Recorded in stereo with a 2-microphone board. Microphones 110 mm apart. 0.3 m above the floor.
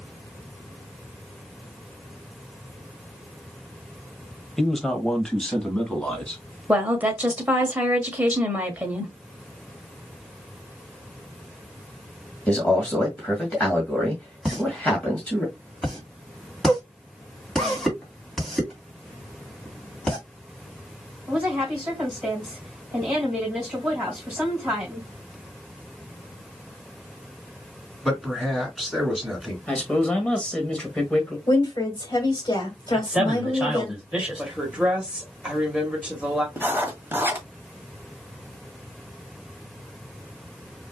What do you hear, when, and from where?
4.6 s a man speaking: 5° left (ahead or behind), 1.0 m; by 6.4 s 10° left (ahead or behind), 2.5 m
6.7 s a woman speaking: 15° right (ahead or behind), 1.2 m
12.5 s a man speaking: 15° left (ahead or behind), 1.6 m
14.4 s a pop: 5° left (ahead or behind), 2.5 m
21.3 s a woman speaking: 15° right (ahead or behind), 2 m
28.1 s a man speaking: centre (ahead or behind), 2.5 m
29.7 s a man speaking: 10° left (ahead or behind), 1.4 m
31.5 s a woman speaking: 40° left (ahead or behind), 1.6 m
32.9 s a man speaking: 10° right (ahead or behind), 1.5 m
34.4 s a woman speaking: 10° right (ahead or behind), 1.5 m
36.6 s writing: 15° right (ahead or behind), 1.1 m